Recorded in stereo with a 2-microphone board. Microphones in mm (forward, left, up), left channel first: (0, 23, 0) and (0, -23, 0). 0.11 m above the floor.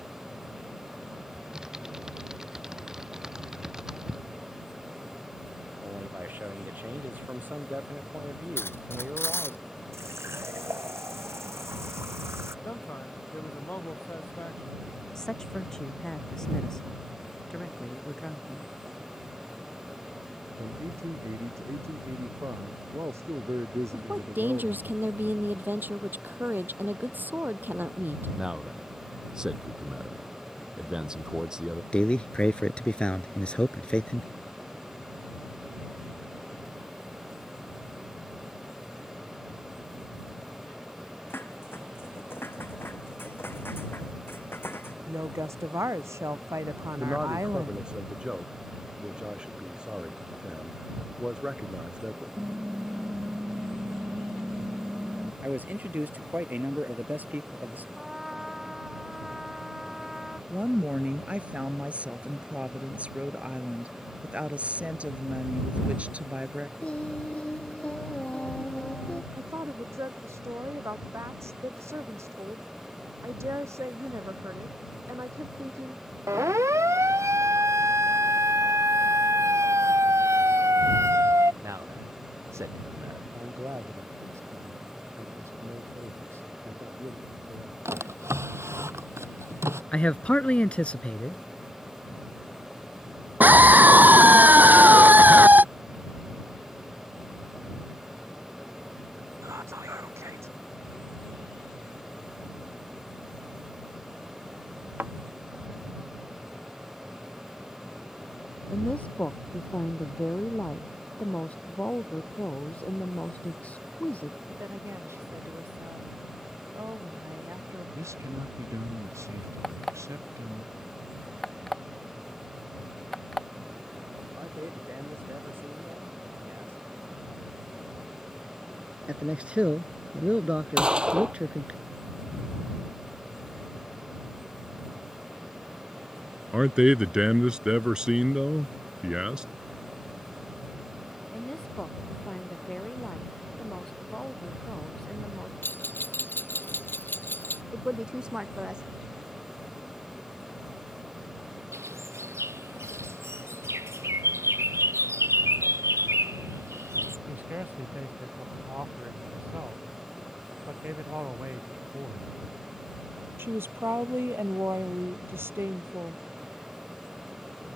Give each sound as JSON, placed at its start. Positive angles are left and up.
{"t": 1.4, "sound": "typing on a keyboard", "side_deg": -10}
{"t": 5.8, "sound": "a man speaking", "side_deg": -40}
{"t": 8.6, "sound": "cutlery clinking", "side_deg": 55}
{"t": 9.9, "sound": "a running tap", "side_deg": -70}
{"t": 12.7, "sound": "a man speaking", "side_deg": 40}
{"t": 15.2, "sound": "a woman speaking", "side_deg": 10}
{"t": 20.6, "sound": "a man speaking", "side_deg": -75}
{"t": 23.9, "sound": "a woman speaking", "side_deg": -40}
{"t": 28.4, "sound": "a man speaking", "side_deg": -15}
{"t": 31.9, "sound": "a man speaking", "side_deg": 20}
{"t": 41.3, "sound": "dishes clattering", "side_deg": 50}
{"t": 45.1, "sound": "a woman speaking", "side_deg": -80}
{"t": 47.0, "sound": "a man speaking", "side_deg": -20}
{"t": 52.4, "sound": "typing on a keyboard", "side_deg": -45}
{"t": 55.4, "sound": "a man speaking", "side_deg": -35}
{"t": 58.0, "sound": "a trumpet", "side_deg": -5}
{"t": 60.5, "sound": "a woman speaking", "side_deg": -30}
{"t": 66.8, "sound": "singing", "side_deg": 25}
{"t": 69.3, "sound": "a woman speaking", "side_deg": -75}
{"t": 76.3, "sound": "a siren", "side_deg": -85}
{"t": 81.6, "sound": "a man speaking", "side_deg": -75}
{"t": 83.3, "sound": "a man speaking", "side_deg": -70}
{"t": 87.8, "sound": "a drawer", "side_deg": -70}
{"t": 89.9, "sound": "a man speaking", "side_deg": 25}
{"t": 93.4, "sound": "a scream", "side_deg": -40}
{"t": 99.4, "sound": "whispering", "side_deg": -70}
{"t": 105.0, "sound": "a thud", "side_deg": -40}
{"t": 108.7, "sound": "a woman speaking", "side_deg": 30}
{"t": 114.5, "sound": "a woman speaking", "side_deg": -60}
{"t": 118.0, "sound": "a man speaking", "side_deg": -85}
{"t": 119.6, "sound": "an alarm clock", "side_deg": 10}
{"t": 124.4, "sound": "a man speaking", "side_deg": -50}
{"t": 129.1, "sound": "a man speaking", "side_deg": -25}
{"t": 130.8, "sound": "a gunshot", "side_deg": -20}
{"t": 136.5, "sound": "a man speaking", "side_deg": -15}
{"t": 141.3, "sound": "a woman speaking", "side_deg": 15}
{"t": 145.6, "sound": "a bell", "side_deg": 50}
{"t": 147.7, "sound": "a woman speaking", "side_deg": -20}
{"t": 151.7, "sound": "a bird", "side_deg": -70}
{"t": 157.3, "sound": "a man speaking", "side_deg": -40}
{"t": 163.4, "sound": "a woman speaking", "side_deg": -55}